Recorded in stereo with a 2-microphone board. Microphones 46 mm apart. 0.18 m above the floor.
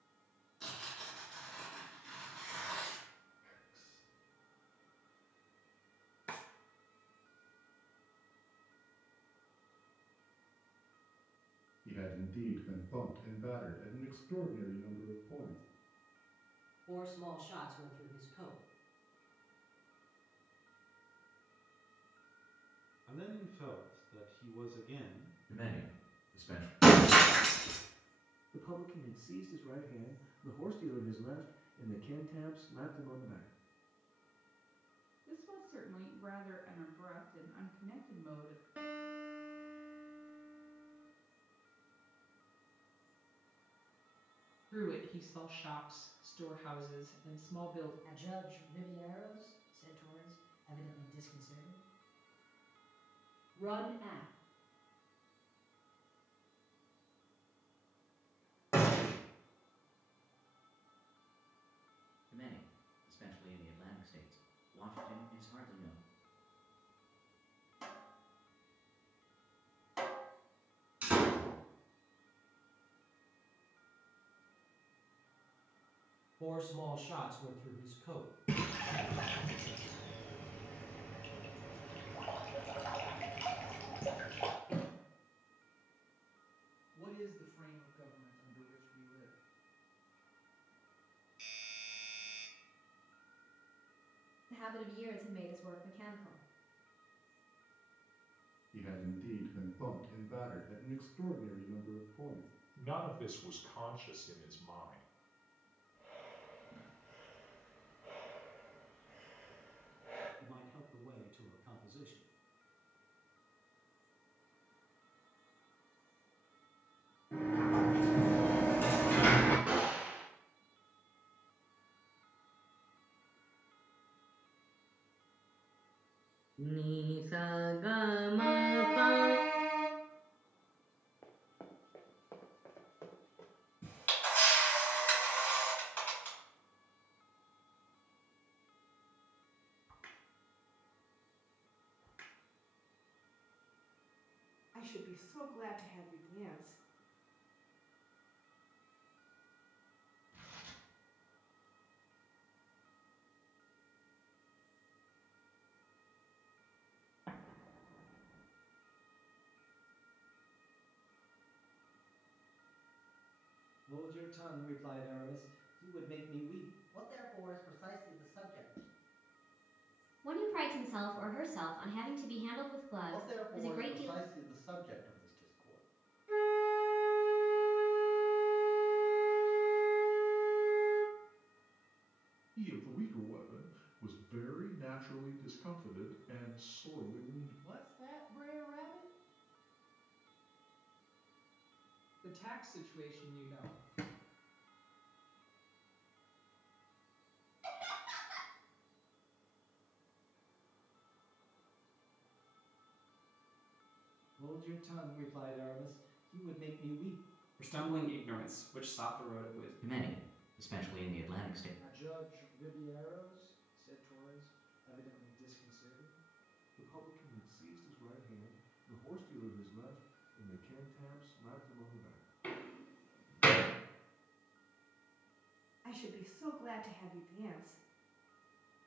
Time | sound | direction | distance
0.6 | tearing paper | 5° left (ahead or behind) | 2 m
3.4 | whispering | centre (ahead or behind) | 1.4 m
6.3 | a drawer | 35° left (ahead or behind) | 0.9 m
11.8 | a man speaking | 45° left (ahead or behind) | 1.9 m
16.9 | a man speaking | 20° left (ahead or behind) | 2.5 m
23.1 | a man speaking | 40° right (ahead or behind) | 1.6 m
25.5 | a man speaking | 45° left (ahead or behind) | 1.8 m
26.8 | breaking glass | 5° left (ahead or behind) | 1.2 m
28.5 | a man speaking | 25° right (ahead or behind) | 1.4 m
35.3 | a woman speaking | 35° right (ahead or behind) | 1.2 m
38.8 | a guitar | 35° right (ahead or behind) | 0.9 m
44.7 | a woman speaking | 10° left (ahead or behind) | 1.6 m
48.0 | a man speaking | 20° left (ahead or behind) | 1.4 m
53.6 | a woman speaking | 40° right (ahead or behind) | 1.5 m
58.7 | a gunshot | 80° left | 1.3 m
62.3 | a man speaking | 5° right (ahead or behind) | 1.9 m
65.0 | a cupboard door | 5° right (ahead or behind) | 1.1 m
71.0 | a door slam | 30° right (ahead or behind) | 1.1 m
76.4 | a man speaking | 15° left (ahead or behind) | 1.0 m
78.5 | a splash | 35° left (ahead or behind) | 0.9 m
84.7 | a thud | 30° left (ahead or behind) | 0.8 m
86.9 | a man speaking | 60° left (ahead or behind) | 2 m
91.4 | a doorbell | 20° right (ahead or behind) | 2.5 m
94.5 | a woman speaking | 5° right (ahead or behind) | 1.1 m
98.7 | a man speaking | 35° left (ahead or behind) | 1.7 m
102.8 | a man speaking | 20° left (ahead or behind) | 1.5 m
105.9 | breathing | 20° left (ahead or behind) | 2.5 m
110.4 | a man speaking | 35° right (ahead or behind) | 1.2 m
117.3 | a sliding door | 50° left (ahead or behind) | 1.3 m
119.7 | a gunshot | 30° right (ahead or behind) | 1.0 m
126.6 | singing | 30° right (ahead or behind) | 0.5 m
128.4 | a violin | 20° left (ahead or behind) | 1.6 m
131.2 | running footsteps | 80° left | 0.8 m
133.8 | a camera shutter | 40° left (ahead or behind) | 2 m
139.9 | a crack | 40° right (ahead or behind) | 0.9 m
144.7 | a woman speaking | 20° left (ahead or behind) | 1.4 m
150.3 | tearing paper | 45° right (ahead or behind) | 1.5 m
157.3 | an explosion | 20° left (ahead or behind) | 1.4 m
163.9 | a man speaking | 25° left (ahead or behind) | 1.8 m
166.9 | a man speaking | 35° left (ahead or behind) | 1.9 m
168.8 | footsteps | 80° right | 0.8 m
170.2 | a woman speaking | 25° right (ahead or behind) | 1.3 m
173.1 | a man speaking | 10° right (ahead or behind) | 1.1 m
176.3 | a flute | 35° right (ahead or behind) | 0.9 m
182.6 | a man speaking | 15° right (ahead or behind) | 1.2 m
187.6 | a woman speaking | 20° right (ahead or behind) | 1.0 m
192.2 | a woman speaking | 5° left (ahead or behind) | 1.7 m
193.6 | a drawer | 65° left (ahead or behind) | 0.6 m
197.6 | laughter | 30° right (ahead or behind) | 1.1 m
204.4 | a man speaking | 30° right (ahead or behind) | 1.2 m
207.6 | a man speaking | 30° left (ahead or behind) | 1.3 m
209.8 | a man speaking | centre (ahead or behind) | 1.2 m
211.8 | a man speaking | 25° left (ahead or behind) | 1.9 m
216.8 | a man speaking | 15° right (ahead or behind) | 1.2 m
222.4 | a door slam | 35° left (ahead or behind) | 0.8 m
225.8 | a woman speaking | 20° right (ahead or behind) | 1.6 m